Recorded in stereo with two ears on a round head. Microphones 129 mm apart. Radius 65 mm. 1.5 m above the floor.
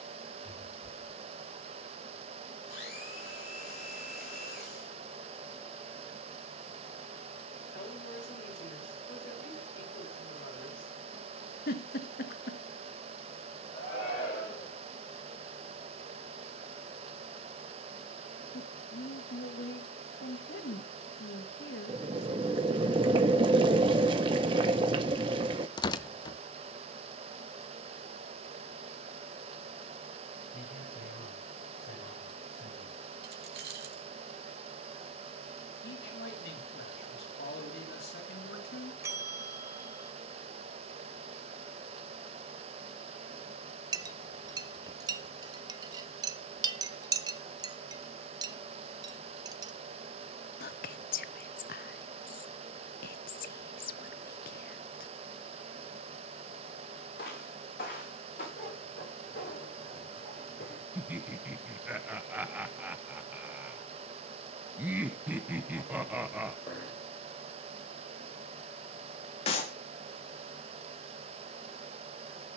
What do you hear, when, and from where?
0.4 s a cupboard door: 75° left (ahead or behind), 5 m
2.7 s a blender: 45° left (ahead or behind), 6.5 m
7.7 s a woman speaking: 60° left (ahead or behind), 7 m
11.7 s a giggle: 70° left (ahead or behind), 1.3 m
13.7 s a shout: 45° left (ahead or behind), 7 m
18.5 s a woman speaking: 80° left, 2.5 m
21.9 s boiling: 30° right (ahead or behind), 0.8 m
25.8 s tearing paper: 30° left (ahead or behind), 0.6 m
30.5 s a man speaking: 40° left (ahead or behind), 7 m
33.2 s keys jangling: 75° right (ahead or behind), 2 m
35.8 s a man speaking: 85° left, 3 m
39.0 s a bell: 20° right (ahead or behind), 0.7 m
43.9 s a clink: 25° right (ahead or behind), 0.7 m
50.6 s whispering: 60° left (ahead or behind), 0.5 m
57.2 s footsteps: 65° left (ahead or behind), 6 m; by 58.5 s 50° left (ahead or behind), 5.5 m
58.6 s a cat meowing: 55° left (ahead or behind), 10 m
61.0 s laughter: 10° right (ahead or behind), 1.0 m
66.7 s a dropped coin: 30° left (ahead or behind), 8 m
69.5 s a clap: 40° left (ahead or behind), 2 m